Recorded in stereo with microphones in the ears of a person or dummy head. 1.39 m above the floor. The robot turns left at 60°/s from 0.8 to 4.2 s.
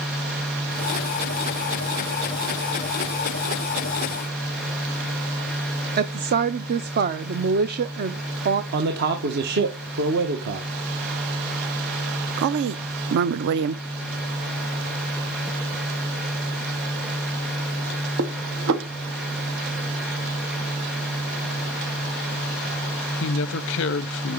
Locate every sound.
6.0 s a woman speaking: 55° right (ahead or behind), 0.6 m
8.7 s a man speaking: 60° right (ahead or behind), 1.1 m
12.4 s a woman speaking: 60° right (ahead or behind), 0.5 m
18.2 s dishes clattering: 65° right (ahead or behind), 1.2 m
23.2 s a woman speaking: 65° left (ahead or behind), 0.9 m